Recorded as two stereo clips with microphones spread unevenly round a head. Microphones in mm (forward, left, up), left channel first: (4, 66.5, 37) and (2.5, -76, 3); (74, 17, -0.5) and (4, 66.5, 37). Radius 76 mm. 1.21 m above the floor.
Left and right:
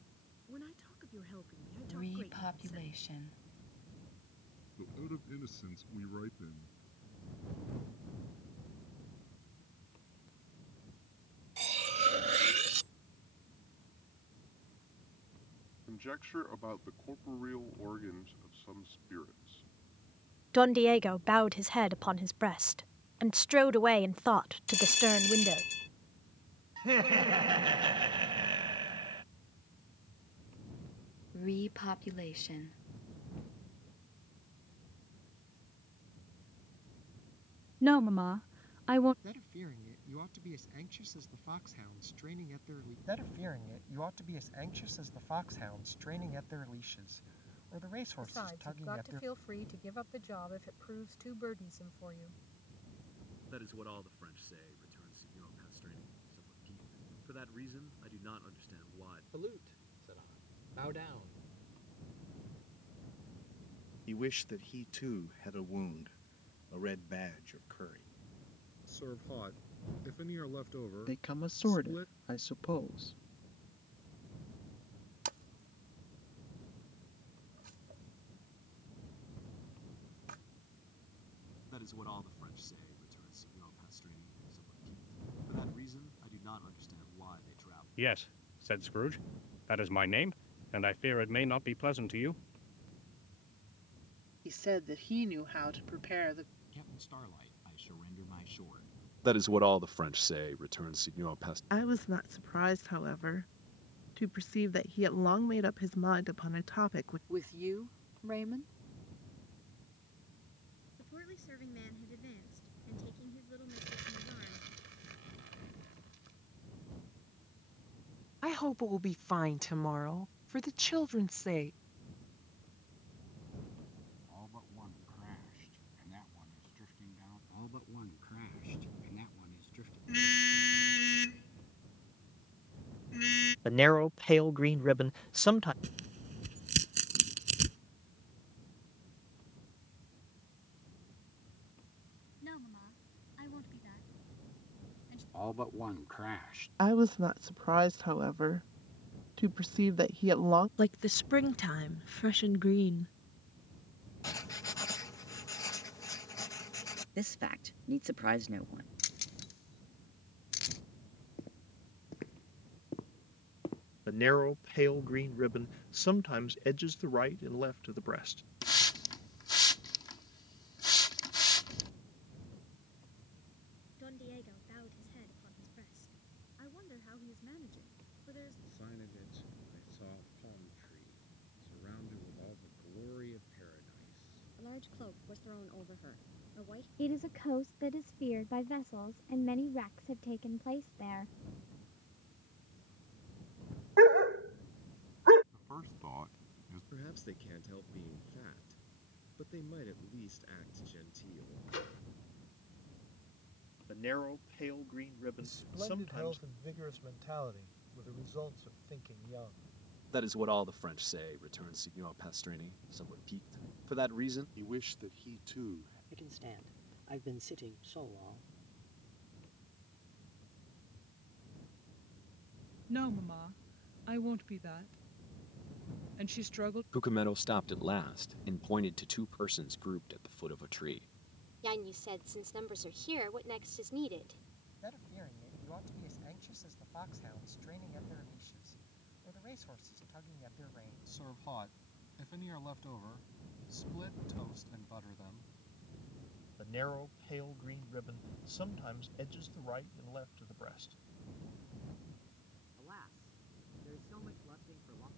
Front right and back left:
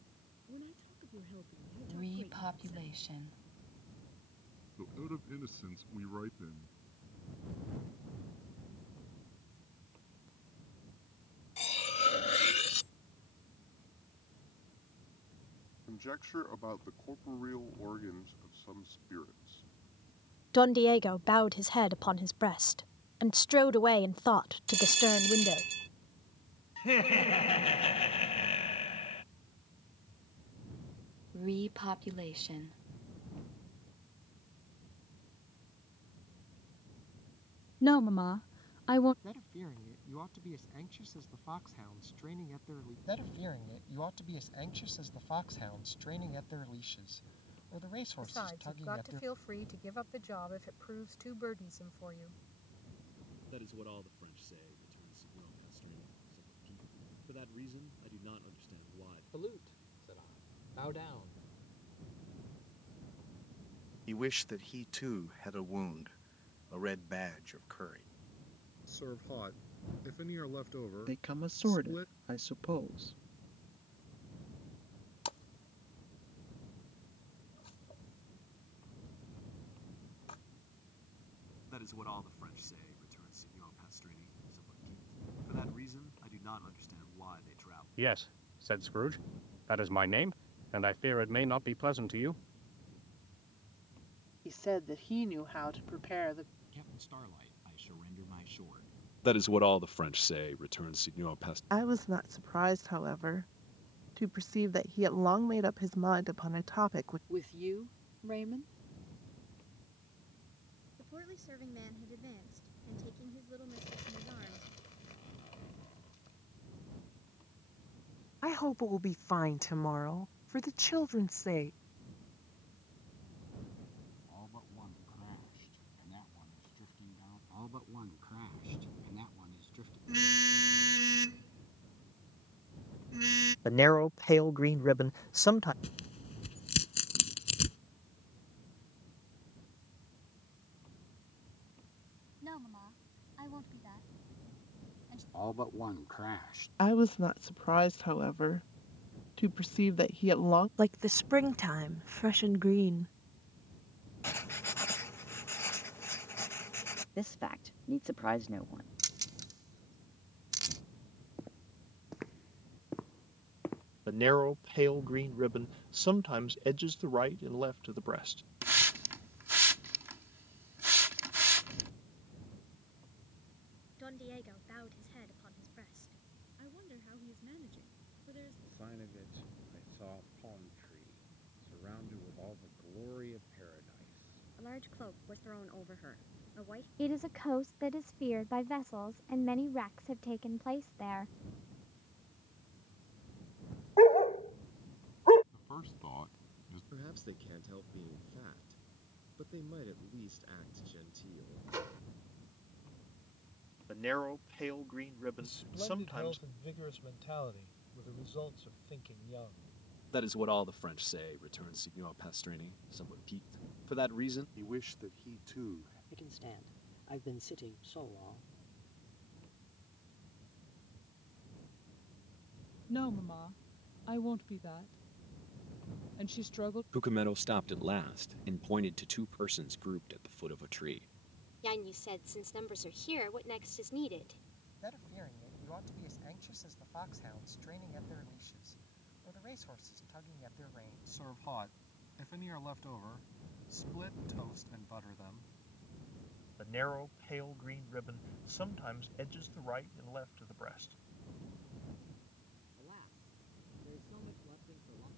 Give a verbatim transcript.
When I talk of your helping me, I talk repopulation. Though out of innocence we ripen. Conjecture about the corporeal organs of some spirits. Don Diego bowed his head upon his breast, and strode away in thought to the stern window. Repopulation. No, Mama, I won't. Instead of fearing it, you ought to be as anxious as the foxhounds straining at their leashes. Instead of fearing it, you ought to be as anxious as the foxhounds straining at their leashes, or the racehorses tugging at their. Besides, you've got to feel free to give up the job if it proves too burdensome for you. That is what all the French say, returned Signor Pastrini, somewhat piqued. For that reason, I do not understand why. Salute, said I. Bow down. He wished that he too had a wound, a red badge of curry. Serve hot. If any are left over, they come assorted, split. I suppose. That is what all the French say, returned Signor Pastrini, somewhat piqued. For that reason, I do not understand why they travel. Yes, said Scrooge. That is my name, and I fear it may not be pleasant to you. He said that he knew how to prepare the... Captain Starlight, I surrender my sword. That is what all the French say, returned Signor Pastrini. I was not surprised, however, to perceive that he had long made up his mind upon a topic which... With you, Raymond? The portly serving man had advanced, and taking his little mistress in his arms... I hope it will be fine tomorrow, for the children's sake. All but one crashed, and that one is drifting down. All but one crashed, and that one is drifting down. The narrow, pale green ribbon sometimes... No, Mama, I won't be that. And all but one crashed. I was not surprised, however, to perceive that he had long... Like the springtime, fresh and green. This fact need surprise no one. The narrow, pale green ribbon sometimes edges the right and left of the breast. Don Diego bowed his head upon his breast. I wonder how he is managing, for there's... The sign of it, I saw a palm tree, surrounded with all the glory of paradise. A large cloak was thrown over her. A white... It is a coast that is feared by vessels, and many wrecks have taken place there. The first thought is... Perhaps they can't help being fat, but they might at least act genteel. The narrow, pale green ribbon sometimes... health and vigorous mentality were the results of thinking young. That is what all the French say, returned Signor Pastrini, somewhat piqued. For that reason... He wished that he too... I can stand. I've been sitting so long. No, Mama, I won't be that. And she struggled... Cucumetto stopped at last and pointed to two persons grouped at the foot of a tree. Yanyu said since numbers are here, what next is needed? Instead of fearing it, you ought to be as anxious as the foxhounds straining at their leashes, or the racehorses tugging at their reins. Serve hot. If any are left over, split, toast, and butter them. The narrow, pale green ribbon sometimes edges the right and left of the breast. Alas, there is so much lusting for lump.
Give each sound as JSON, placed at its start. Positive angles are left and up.
{"t": 0.5, "sound": "a woman speaking", "azimuth_deg": 180}
{"t": 1.9, "sound": "a woman speaking", "azimuth_deg": 130}
{"t": 4.8, "sound": "a man speaking", "azimuth_deg": 75}
{"t": 11.6, "sound": "cutlery clinking", "azimuth_deg": -40}
{"t": 15.9, "sound": "a man speaking", "azimuth_deg": 5}
{"t": 20.5, "sound": "a woman speaking", "azimuth_deg": -10}
{"t": 24.7, "sound": "a bell", "azimuth_deg": 135}
{"t": 26.8, "sound": "laughter", "azimuth_deg": -30}
{"t": 31.3, "sound": "a woman speaking", "azimuth_deg": 125}
{"t": 37.8, "sound": "a woman speaking", "azimuth_deg": -20}
{"t": 39.2, "sound": "a man speaking", "azimuth_deg": -125}
{"t": 43.1, "sound": "a man speaking", "azimuth_deg": -15}
{"t": 48.2, "sound": "a woman speaking", "azimuth_deg": 20}
{"t": 53.5, "sound": "a man speaking", "azimuth_deg": -170}
{"t": 59.3, "sound": "a man speaking", "azimuth_deg": -60}
{"t": 64.1, "sound": "a man speaking", "azimuth_deg": 45}
{"t": 68.9, "sound": "a man speaking", "azimuth_deg": 20}
{"t": 71.1, "sound": "a woman speaking", "azimuth_deg": 145}
{"t": 75.2, "sound": "a splash", "azimuth_deg": -65}
{"t": 81.7, "sound": "a man speaking", "azimuth_deg": 25}
{"t": 88.0, "sound": "a man speaking", "azimuth_deg": 100}
{"t": 94.5, "sound": "a woman speaking", "azimuth_deg": -120}
{"t": 96.7, "sound": "a man speaking", "azimuth_deg": 145}
{"t": 99.2, "sound": "a man speaking", "azimuth_deg": -30}
{"t": 101.7, "sound": "a woman speaking", "azimuth_deg": 100}
{"t": 107.3, "sound": "a woman speaking", "azimuth_deg": -170}
{"t": 111.0, "sound": "a woman speaking", "azimuth_deg": 100}
{"t": 113.7, "sound": "crumpling", "azimuth_deg": -95}
{"t": 118.4, "sound": "a woman speaking", "azimuth_deg": -10}
{"t": 124.3, "sound": "a man speaking", "azimuth_deg": -5}
{"t": 127.5, "sound": "a man speaking", "azimuth_deg": 120}
{"t": 130.1, "sound": "a car horn", "azimuth_deg": 105}
{"t": 133.7, "sound": "a man speaking", "azimuth_deg": -5}
{"t": 135.8, "sound": "tearing paper", "azimuth_deg": -45}
{"t": 142.4, "sound": "a woman speaking", "azimuth_deg": 100}
{"t": 145.3, "sound": "a man speaking", "azimuth_deg": 5}
{"t": 146.8, "sound": "a woman speaking", "azimuth_deg": -30}
{"t": 150.8, "sound": "a woman speaking", "azimuth_deg": 80}
{"t": 154.2, "sound": "writing", "azimuth_deg": 15}
{"t": 157.2, "sound": "a man speaking", "azimuth_deg": -115}
{"t": 159.0, "sound": "keys jangling", "azimuth_deg": 105}
{"t": 161.4, "sound": "footsteps", "azimuth_deg": 95}
{"t": 164.1, "sound": "a man speaking", "azimuth_deg": 115}
{"t": 168.6, "sound": "a hiss", "azimuth_deg": 125}
{"t": 174.0, "sound": "a woman speaking", "azimuth_deg": 45}
{"t": 176.6, "sound": "a woman speaking", "azimuth_deg": 155}
{"t": 178.7, "sound": "a man speaking", "azimuth_deg": 80}
{"t": 184.6, "sound": "a woman speaking", "azimuth_deg": 30}
{"t": 187.0, "sound": "a woman speaking", "azimuth_deg": 50}
{"t": 194.0, "sound": "a dog barking", "azimuth_deg": -90}
{"t": 195.5, "sound": "a man speaking", "azimuth_deg": -20}
{"t": 196.9, "sound": "a man speaking", "azimuth_deg": 130}
{"t": 201.7, "sound": "a microwave", "azimuth_deg": 95}
{"t": 203.9, "sound": "a man speaking", "azimuth_deg": 55}
{"t": 205.4, "sound": "a man speaking", "azimuth_deg": -20}
{"t": 210.1, "sound": "a man speaking", "azimuth_deg": -35}
{"t": 214.6, "sound": "a man speaking", "azimuth_deg": -150}
{"t": 216.1, "sound": "a man speaking", "azimuth_deg": -50}
{"t": 222.9, "sound": "a woman speaking", "azimuth_deg": -75}
{"t": 226.9, "sound": "a man speaking", "azimuth_deg": 150}
{"t": 231.6, "sound": "a woman speaking", "azimuth_deg": -35}
{"t": 234.8, "sound": "a man speaking", "azimuth_deg": 20}
{"t": 241.1, "sound": "a man speaking", "azimuth_deg": 25}
{"t": 246.6, "sound": "a man speaking", "azimuth_deg": 30}
{"t": 252.8, "sound": "a man speaking", "azimuth_deg": -170}